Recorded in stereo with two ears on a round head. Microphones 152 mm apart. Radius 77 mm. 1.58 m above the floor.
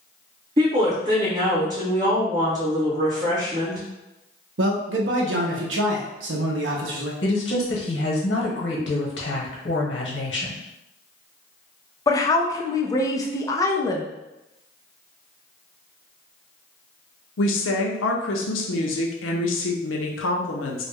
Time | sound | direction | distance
0.6 | a woman speaking | 30° right (ahead or behind) | 0.8 m
4.6 | a man speaking | 75° right (ahead or behind) | 0.6 m
7.2 | a woman speaking | 75° left (ahead or behind) | 1.1 m
12.1 | a woman speaking | 20° left (ahead or behind) | 0.5 m
17.4 | a woman speaking | 85° left | 0.6 m